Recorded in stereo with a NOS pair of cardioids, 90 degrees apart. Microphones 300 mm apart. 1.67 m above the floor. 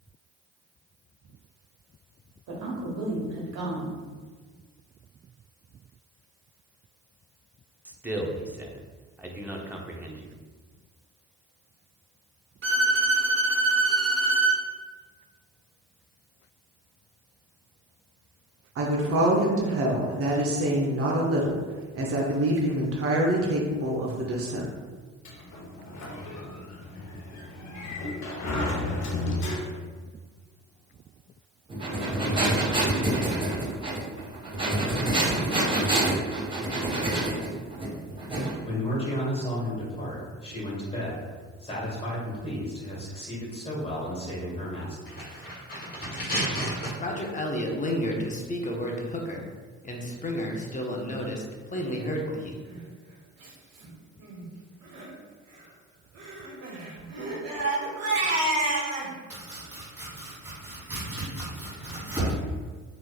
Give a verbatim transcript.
But Uncle William had gone. Still, he said, I do not comprehend you. I would follow him to hell, and that is saying not a little, as I believe him entirely capable of the descent. When Morgiana saw him depart, she went to bed, satisfied and pleased to have succeeded so well in saving her master. Roger Elliot lingered to speak a word to Hooker, and Springer, still unnoticed, plainly heard what he...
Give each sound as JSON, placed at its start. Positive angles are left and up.
{"t": 2.5, "sound": "a woman speaking", "azimuth_deg": -65, "distance_m": 1.3}
{"t": 7.8, "sound": "a man speaking", "azimuth_deg": -5, "distance_m": 0.5}
{"t": 12.6, "sound": "a violin", "azimuth_deg": -45, "distance_m": 0.7}
{"t": 18.8, "sound": "a woman speaking", "azimuth_deg": -50, "distance_m": 0.7}
{"t": 25.2, "sound": "a sliding door", "azimuth_deg": 65, "distance_m": 0.7}
{"t": 31.7, "sound": "breathing", "azimuth_deg": -15, "distance_m": 2.0}
{"t": 38.6, "sound": "a man speaking", "azimuth_deg": 20, "distance_m": 1.7}
{"t": 45.1, "sound": "tearing paper", "azimuth_deg": 30, "distance_m": 1.3}
{"t": 47.0, "sound": "a man speaking", "azimuth_deg": 25, "distance_m": 0.6}
{"t": 52.6, "sound": "crying", "azimuth_deg": -60, "distance_m": 1.5}
{"t": 59.3, "sound": "chopping", "azimuth_deg": -5, "distance_m": 1.9}